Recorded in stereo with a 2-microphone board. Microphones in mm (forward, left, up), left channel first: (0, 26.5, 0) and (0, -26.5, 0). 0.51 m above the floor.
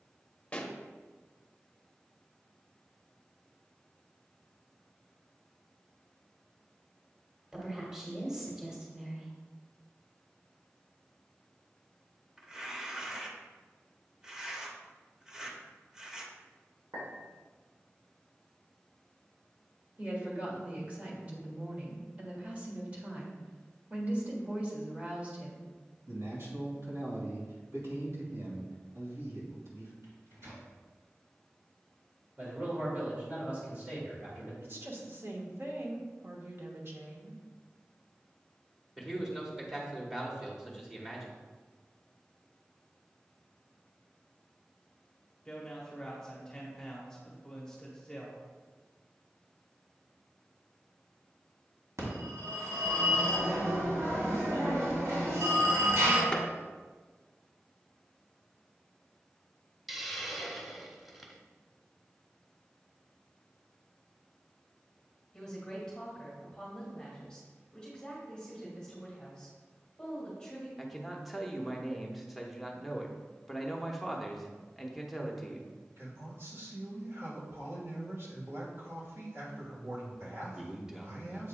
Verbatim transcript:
Perhaps she is, suggested Mary. He had forgotten the excitement of the morning and the passing of time, when distant voices aroused him. The national finality became to him a vehicle to be. By the rule of our village, none of us can stay here after mid- It's just the same thing, argued Emma Jane. But here was no spectacular battlefield such as he imagined. Joe now threw out some ten pounds, but the balloon stood still. He was a great talker upon little matters, which exactly suited Mister Woodhouse, full of trivial... I cannot tell you my name, since I do not know it, but I know my father's, and can tell it to you. Can Aunt Cecilia have Apollinaris and black coffee after her morning bath? Really, Dad? I asked.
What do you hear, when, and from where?
0.5 s a pop: 25° left (ahead or behind), 0.7 m
7.5 s a woman speaking: 10° right (ahead or behind), 1.5 m
12.4 s tearing paper: 15° right (ahead or behind), 0.9 m
16.9 s a clink: 85° right, 2.5 m
20.0 s a woman speaking: 25° right (ahead or behind), 1.6 m
26.1 s a man speaking: 65° right (ahead or behind), 2 m
30.0 s a microwave: 65° right (ahead or behind), 2.5 m
32.4 s a man speaking: 35° right (ahead or behind), 1.7 m
34.6 s a woman speaking: 50° right (ahead or behind), 1.1 m
39.0 s a man speaking: 5° right (ahead or behind), 1.2 m
45.5 s a man speaking: 15° left (ahead or behind), 1.1 m
52.0 s a phone ringing: 80° right, 2.5 m
56.3 s a clap: 20° left (ahead or behind), 1.1 m
59.9 s a hiss: 5° right (ahead or behind), 0.8 m
65.3 s a woman speaking: 10° left (ahead or behind), 1.9 m
70.8 s a man speaking: centre (ahead or behind), 0.8 m
76.0 s a man speaking: 55° right (ahead or behind), 1.7 m
80.5 s a man speaking: 10° right (ahead or behind), 0.9 m